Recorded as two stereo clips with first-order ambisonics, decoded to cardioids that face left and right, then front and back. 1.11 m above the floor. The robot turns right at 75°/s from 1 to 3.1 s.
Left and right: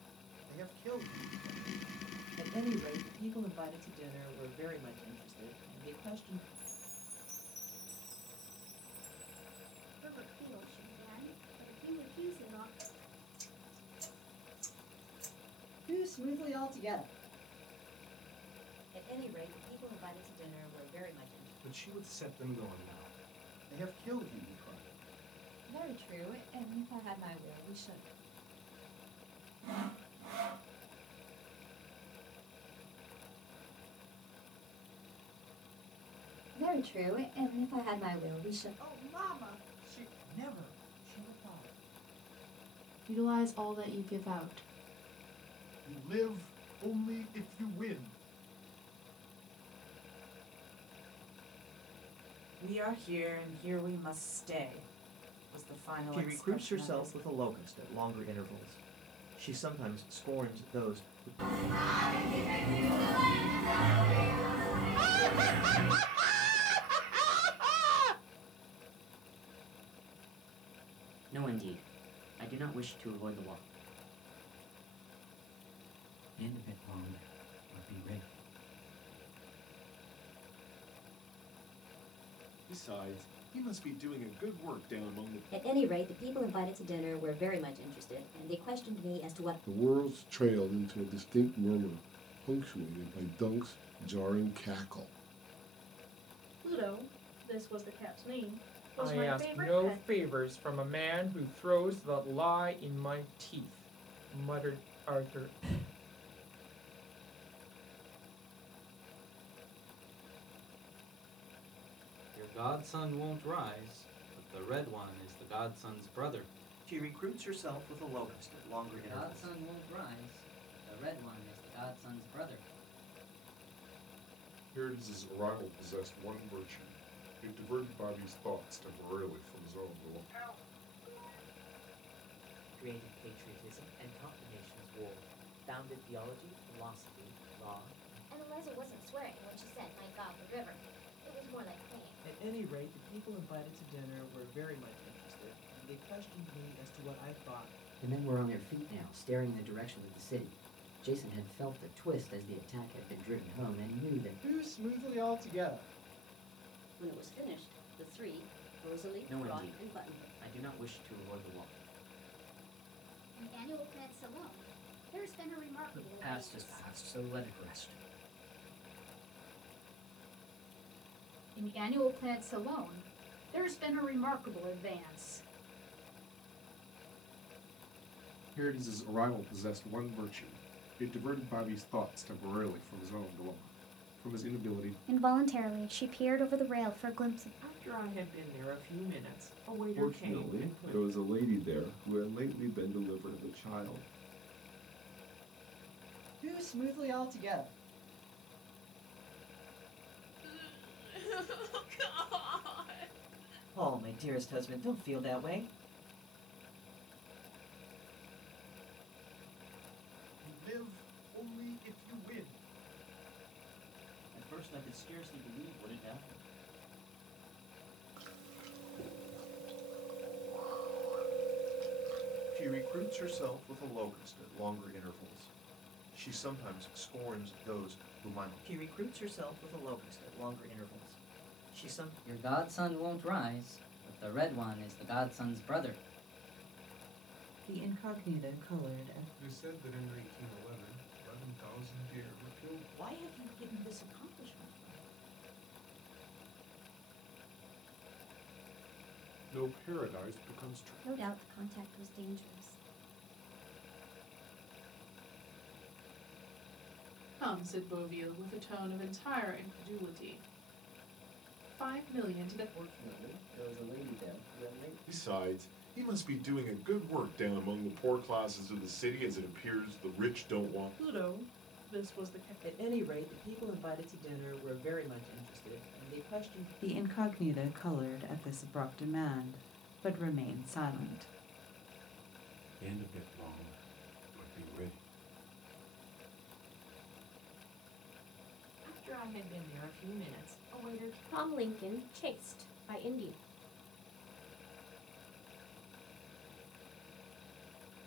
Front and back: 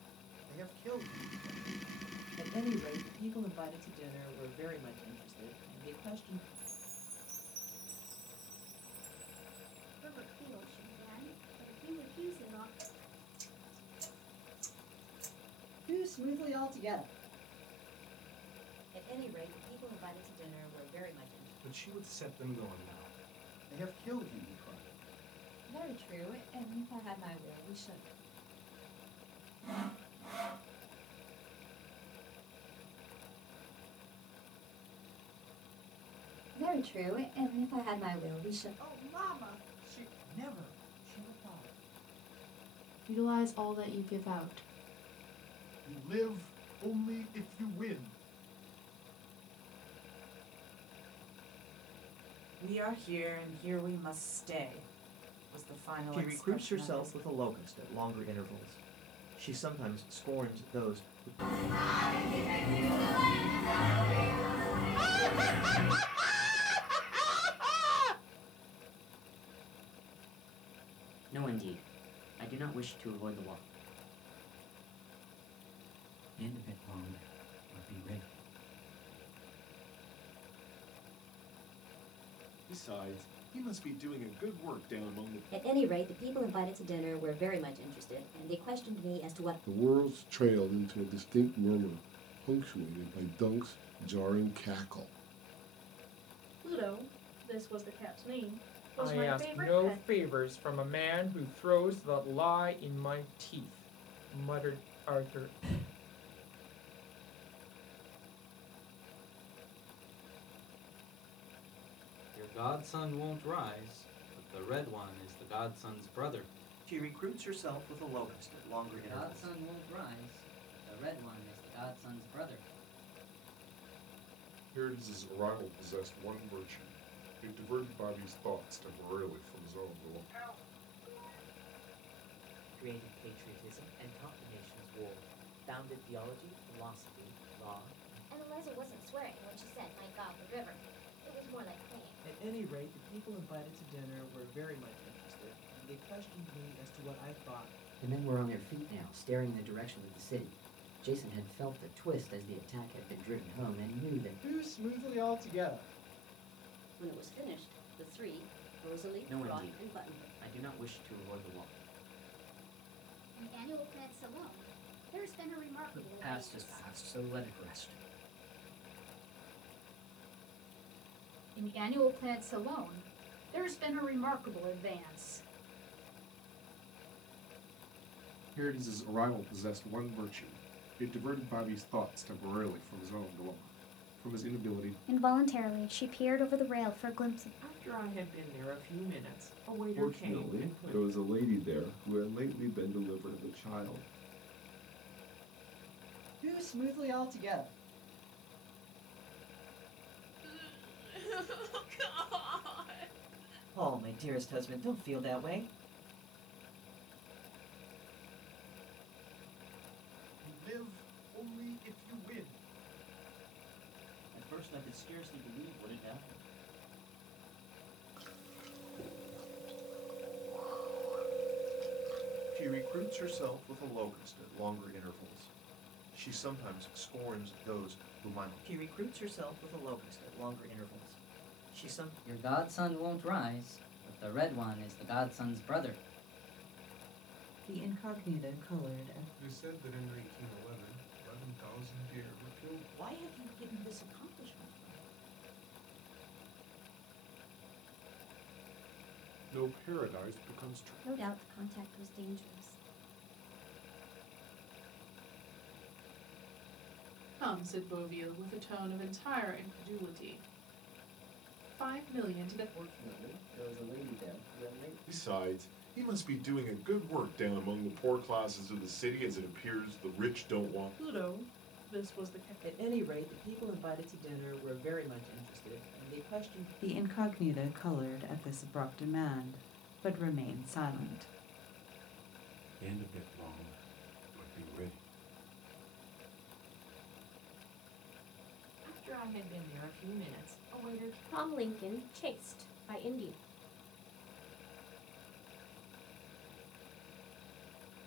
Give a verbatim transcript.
They have killed him. At any rate, the people invited to dinner were very much interested, and they questioned Herbert Fetal should again, but if he refuses not do smoothly altogether. At any rate, the people invited to dinner were very much interested. But she would set them going now. They have killed him, he cried. Very true, and if I had my will, we should. Very true, and if I had my will, we should. Oh, Mama! She never. She replied. Utilize all that you give out. You live only if you win. We are here, and here we must stay, was the final expression. She recruits herself with a locust at longer intervals. She sometimes scorns those who... No, indeed. I do not wish to avoid the walk. And a bit longer, or be ready. Besides, he must be doing a good work down among the... At any rate, the people invited to dinner were very much interested, and they questioned me as to what... The words trailed into a distinct murmur, punctuated by Dunk's jarring cackle. Pluto, this was the cat's name, was I my ask favorite no pet. favors from a man who throws the lie in my teeth, muttered Arthur. Your godson won't rise, but the red one is the godson's brother. She recruits herself with a locust at longer intervals. Your godson won't rise, the red one is the godson's brother. Herod's arrival possessed one virtue. It diverted Bobby's thoughts temporarily from his own will. Created patriotism and taught the nation's war. Founded theology, philosophy, law. And Eliza wasn't swearing when she said, "My God, the river." It was more like praying. At any rate, the people invited to dinner were very much interested, and they questioned me as to what I thought. The men were on their feet now, staring in the direction of the city. Jason had felt the twist as the attack had been driven home, and he knew that... Too smoothly all together. When it was finished, the three, Rosalie, no, Rod, indeed. and Button... I do not wish to avoid the walk. An annual Plant Salon. There's been a remarkable... The past is past, so let it rest. In the annual plants alone, there's been a remarkable advance. Herod's arrival possessed one virtue. It diverted Bobby's thoughts temporarily from his own dilemma, from his inability... Involuntarily, she peered over the rail for a glimpse of... After I had been there a few minutes, a waiter came... Fortunately, there was a lady there who had lately been delivered of a child. Too smoothly all together. Oh, God! Paul, my dearest husband, don't feel that way. You live only if you win. At first, I could scarcely believe what had happened. She recruits herself with a locust at longer intervals. She sometimes scorns those who might. She recruits herself with a locust at longer intervals. She some. Your godson won't rise, but the red one is the godson's brother. The incognita colored and... You said that in nineteen eleven, eleven thousand deer were killed. Why have you hidden this accomplishment from me? No paradise becomes true. No doubt the contact was dangerous. Come, said Beauville, with a tone of entire incredulity. Five million to the... Fortunately, there was a lady there. Besides, he must be doing a good work down among the poor classes of the city, as it appears the rich don't want... Pluto, this was the... At any rate, the people invited to dinner were very much interested, and they questioned... The incognita colored at this abrupt demand, but remained silent. And a bit longer, but be ready. After I had been there a few minutes, a waiter... Tom Lincoln, chased by Indians.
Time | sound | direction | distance
0.5 | a man speaking | 125° right | 0.7 m
2.4 | a woman speaking | 60° right | 0.7 m
6.5 | a chime | 150° right | 1.4 m
10.0 | a woman speaking | 125° right | 0.8 m
12.8 | dripping | 165° right | 1.5 m
15.9 | a woman speaking | 160° right | 1.3 m
18.9 | a woman speaking | 170° right | 1.7 m
21.6 | a man speaking | straight behind | 1.3 m
23.7 | a man speaking | 45° right | 0.8 m
25.7 | a woman speaking | 90° right | 0.9 m
29.6 | sawing | 105° right | 0.6 m
36.5 | a woman speaking | 150° right | 1.2 m
38.8 | a woman speaking | 165° right | 1.3 m
40.2 | a man speaking | 125° right | 1.3 m
43.1 | a woman speaking | 10° right | 0.7 m
45.9 | a man speaking | 20° left | 0.6 m
52.6 | a woman speaking | 170° right | 1.2 m
56.1 | a man speaking | 135° right | 0.5 m
61.4 | singing | 45° right | 1.3 m
65.0 | laughter | 85° right | 0.6 m
71.3 | a man speaking | 25° right | 0.8 m
76.4 | a man speaking | 60° left | 1.0 m
82.7 | a man speaking | 35° left | 0.8 m
85.5 | a woman speaking | 150° left | 0.8 m
89.7 | a man speaking | 160° right | 0.5 m
96.6 | a woman speaking | 140° right | 1.2 m
99.0 | a woman speaking | 10° right | 0.7 m
105.6 | breathing | 10° right | 0.8 m
112.3 | a man speaking | 35° right | 0.8 m
116.9 | a man speaking | 155° right | 1.5 m
118.9 | a man speaking | 155° right | 1.5 m
124.7 | a man speaking | straight behind | 1.2 m
130.3 | a man speaking | 60° left | 0.9 m
132.8 | a man speaking | 155° right | 1.6 m
138.3 | a woman speaking | 145° right | 1.7 m
142.2 | a woman speaking | 70° left | 0.8 m
148.0 | a man speaking | straight behind | 1.3 m
154.4 | a woman speaking | 15° right | 0.8 m
157.0 | a woman speaking | straight behind | 1.1 m
159.3 | a man speaking | 170° right | 1.1 m
163.3 | a woman speaking | 160° right | 1.6 m
165.9 | a man speaking | 135° right | 1.6 m
171.6 | a woman speaking | straight behind | 1.4 m
178.6 | a man speaking | 160° left | 1.3 m
185.1 | a woman speaking | 30° right | 0.5 m
187.6 | a woman speaking | 140° right | 0.8 m
190.0 | a man speaking | 115° right | 1.2 m
196.4 | a woman speaking | 135° right | 1.6 m
200.4 | crying | 95° left | 0.7 m
203.8 | a man speaking | 175° left | 1.3 m
210.4 | a man speaking | 150° right | 1.9 m
214.3 | a man speaking | 160° right | 1.3 m
218.2 | chewing | 110° right | 0.5 m
222.6 | a man speaking | 160° right | 1.0 m
228.7 | a man speaking | 160° right | 0.8 m
232.2 | a man speaking | 20° left | 1.0 m
237.7 | a woman speaking | 100° right | 0.8 m
239.4 | a man speaking | 170° right | 1.7 m
242.9 | a man speaking | 145° left | 0.8 m
249.5 | a man speaking | 170° left | 0.7 m
251.0 | a woman speaking | 115° right | 1.1 m
257.4 | a woman speaking | 170° right | 1.4 m
262.7 | a man speaking | 130° right | 1.4 m
265.1 | a man speaking | 135° right | 1.1 m
271.0 | a woman speaking | 105° right | 0.7 m
272.6 | a woman speaking | straight behind | 1.7 m
276.8 | a woman speaking | 30° left | 0.6 m
282.8 | a man speaking | 165° left | 0.8 m
288.8 | a woman speaking | 160° right | 1.9 m
291.3 | a woman speaking | 55° left | 1.0 m